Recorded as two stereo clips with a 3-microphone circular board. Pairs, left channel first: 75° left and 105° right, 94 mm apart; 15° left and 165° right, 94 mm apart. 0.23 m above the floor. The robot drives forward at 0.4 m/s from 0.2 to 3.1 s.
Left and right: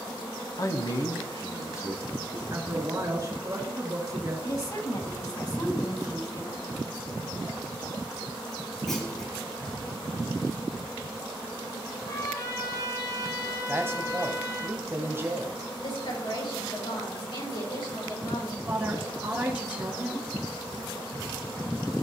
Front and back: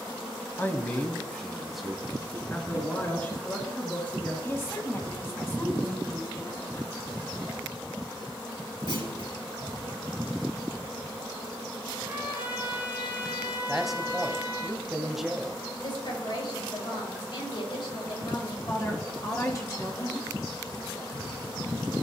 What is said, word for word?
I need you. After a while, she collected the books again. It is certain at least that some of them came together. That's the point. You've been in jail. This preparation for bonds and the additional technology. Father, I'll write you tell them.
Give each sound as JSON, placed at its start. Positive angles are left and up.
{"t": 0.6, "sound": "a man speaking", "azimuth_deg": 70, "distance_m": 1.2}
{"t": 2.5, "sound": "a woman speaking", "azimuth_deg": -55, "distance_m": 3.0}
{"t": 4.4, "sound": "a woman speaking", "azimuth_deg": 60, "distance_m": 1.9}
{"t": 8.9, "sound": "a clunk", "azimuth_deg": 160, "distance_m": 3.5}
{"t": 12.0, "sound": "a trumpet", "azimuth_deg": 125, "distance_m": 4.5}
{"t": 13.7, "sound": "a man speaking", "azimuth_deg": -85, "distance_m": 1.1}
{"t": 15.8, "sound": "a woman speaking", "azimuth_deg": 45, "distance_m": 5.0}
{"t": 18.7, "sound": "a woman speaking", "azimuth_deg": -30, "distance_m": 3.5}